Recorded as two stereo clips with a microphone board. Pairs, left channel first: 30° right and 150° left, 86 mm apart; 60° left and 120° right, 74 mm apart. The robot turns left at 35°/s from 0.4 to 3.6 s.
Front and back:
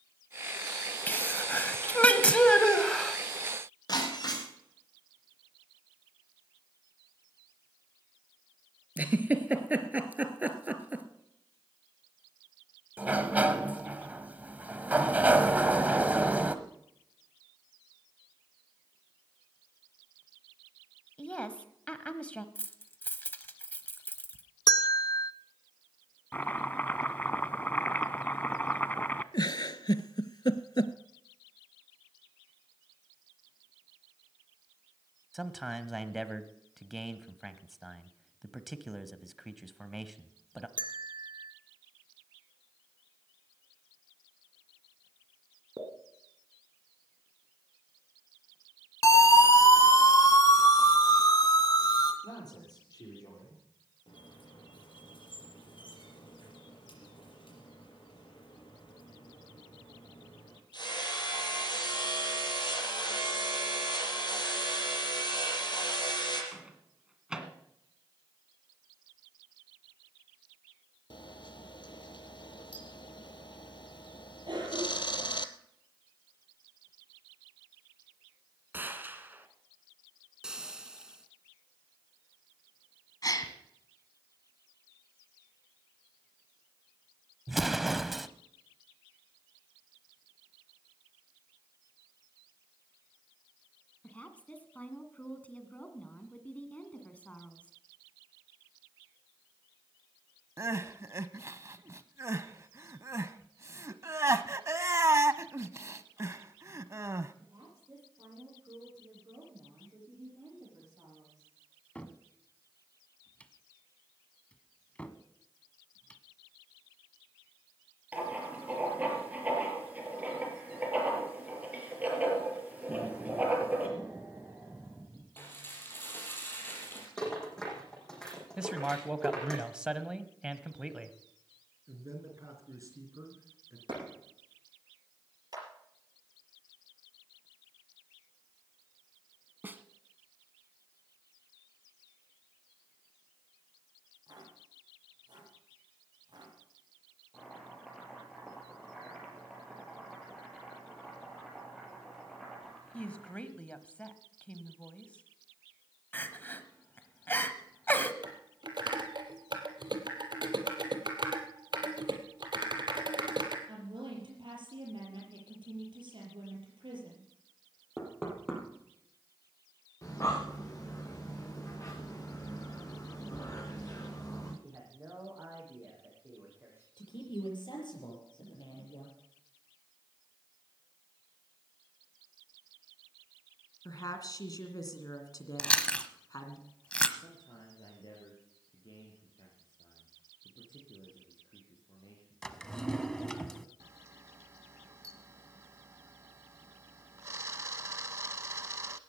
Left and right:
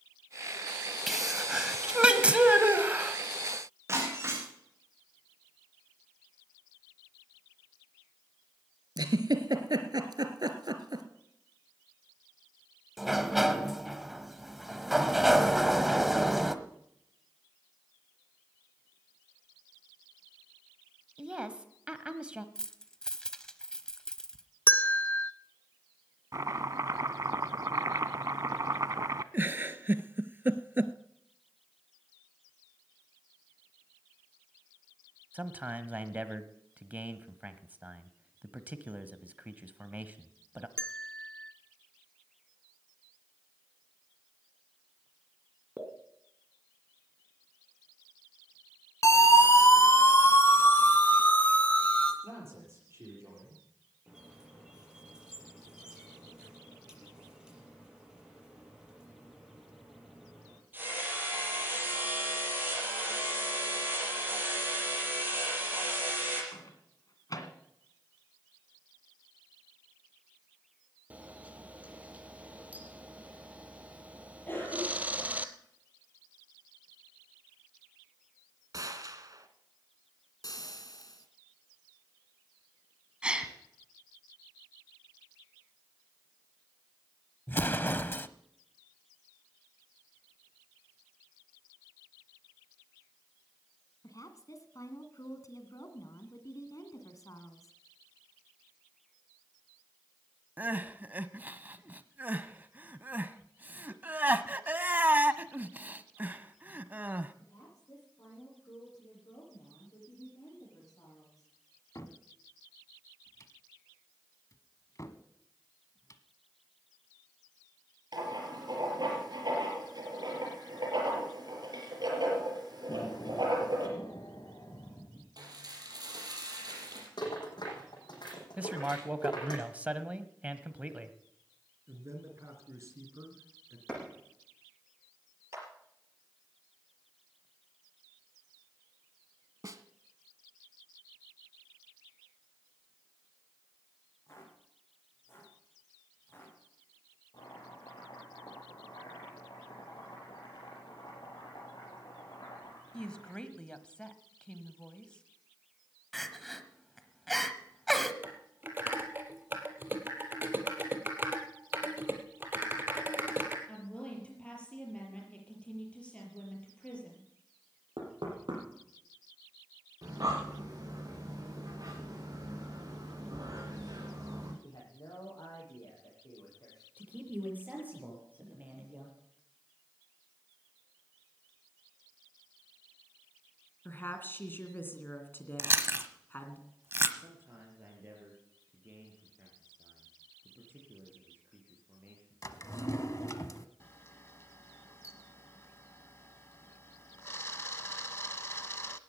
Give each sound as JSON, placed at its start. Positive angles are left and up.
{"t": 1.1, "sound": "a sneeze", "azimuth_deg": -35, "distance_m": 1.1}
{"t": 3.9, "sound": "breaking glass", "azimuth_deg": -70, "distance_m": 5.5}
{"t": 9.0, "sound": "a giggle", "azimuth_deg": -140, "distance_m": 1.5}
{"t": 13.0, "sound": "a sliding door", "azimuth_deg": 160, "distance_m": 1.2}
{"t": 21.2, "sound": "a woman speaking", "azimuth_deg": -75, "distance_m": 1.0}
{"t": 22.6, "sound": "keys jangling", "azimuth_deg": -5, "distance_m": 0.9}
{"t": 24.7, "sound": "a bell", "azimuth_deg": 0, "distance_m": 0.7}
{"t": 26.3, "sound": "chopping", "azimuth_deg": -95, "distance_m": 0.6}
{"t": 29.3, "sound": "a giggle", "azimuth_deg": -60, "distance_m": 0.6}
{"t": 35.3, "sound": "a man speaking", "azimuth_deg": -125, "distance_m": 1.0}
{"t": 40.8, "sound": "a bell", "azimuth_deg": 140, "distance_m": 1.5}
{"t": 45.8, "sound": "a pop", "azimuth_deg": 180, "distance_m": 2.5}
{"t": 49.0, "sound": "a siren", "azimuth_deg": 20, "distance_m": 3.5}
{"t": 52.2, "sound": "a man speaking", "azimuth_deg": -70, "distance_m": 8.0}
{"t": 54.1, "sound": "a squeak", "azimuth_deg": -40, "distance_m": 5.0}
{"t": 60.7, "sound": "hammering", "azimuth_deg": -60, "distance_m": 6.5}
{"t": 66.5, "sound": "a microwave", "azimuth_deg": 70, "distance_m": 1.9}
{"t": 71.1, "sound": "a camera shutter", "azimuth_deg": -50, "distance_m": 0.9}
{"t": 74.5, "sound": "a cough", "azimuth_deg": 120, "distance_m": 7.5}
{"t": 78.7, "sound": "a gunshot", "azimuth_deg": -145, "distance_m": 1.4}
{"t": 80.4, "sound": "frying", "azimuth_deg": 70, "distance_m": 2.0}
{"t": 83.2, "sound": "a gasp", "azimuth_deg": -50, "distance_m": 1.7}
{"t": 87.5, "sound": "an explosion", "azimuth_deg": 65, "distance_m": 0.7}
{"t": 94.0, "sound": "a woman speaking", "azimuth_deg": 40, "distance_m": 2.0}
{"t": 100.6, "sound": "crying", "azimuth_deg": -175, "distance_m": 0.7}
{"t": 107.4, "sound": "a woman speaking", "azimuth_deg": 100, "distance_m": 10.0}
{"t": 112.0, "sound": "a cupboard door", "azimuth_deg": 40, "distance_m": 1.1}
{"t": 118.1, "sound": "writing", "azimuth_deg": -140, "distance_m": 5.0}
{"t": 122.9, "sound": "an explosion", "azimuth_deg": 80, "distance_m": 3.0}
{"t": 125.4, "sound": "dishes clattering", "azimuth_deg": -95, "distance_m": 4.5}
{"t": 127.2, "sound": "a rattle", "azimuth_deg": 55, "distance_m": 6.5}
{"t": 128.6, "sound": "a man speaking", "azimuth_deg": -150, "distance_m": 1.0}
{"t": 131.9, "sound": "a man speaking", "azimuth_deg": -165, "distance_m": 3.5}
{"t": 133.9, "sound": "a clap", "azimuth_deg": 140, "distance_m": 10.0}
{"t": 135.5, "sound": "a clap", "azimuth_deg": -170, "distance_m": 4.5}
{"t": 139.6, "sound": "a snare drum", "azimuth_deg": -150, "distance_m": 1.0}
{"t": 144.3, "sound": "footsteps", "azimuth_deg": 110, "distance_m": 7.0}
{"t": 147.3, "sound": "chopping", "azimuth_deg": 65, "distance_m": 4.5}
{"t": 152.9, "sound": "a woman speaking", "azimuth_deg": 10, "distance_m": 1.2}
{"t": 156.1, "sound": "crying", "azimuth_deg": -25, "distance_m": 1.3}
{"t": 158.2, "sound": "typing on a keyboard", "azimuth_deg": 180, "distance_m": 1.6}
{"t": 163.7, "sound": "a woman speaking", "azimuth_deg": 135, "distance_m": 5.0}
{"t": 168.0, "sound": "knocking", "azimuth_deg": -115, "distance_m": 5.0}
{"t": 170.0, "sound": "breathing", "azimuth_deg": -85, "distance_m": 5.0}
{"t": 174.6, "sound": "a man speaking", "azimuth_deg": 85, "distance_m": 9.0}
{"t": 177.0, "sound": "a man speaking", "azimuth_deg": -55, "distance_m": 6.5}
{"t": 183.8, "sound": "a woman speaking", "azimuth_deg": 0, "distance_m": 2.5}
{"t": 185.6, "sound": "chewing", "azimuth_deg": -95, "distance_m": 1.2}
{"t": 187.2, "sound": "a man speaking", "azimuth_deg": -60, "distance_m": 4.0}
{"t": 192.4, "sound": "a drawer", "azimuth_deg": 50, "distance_m": 1.0}
{"t": 193.8, "sound": "a camera shutter", "azimuth_deg": 105, "distance_m": 0.7}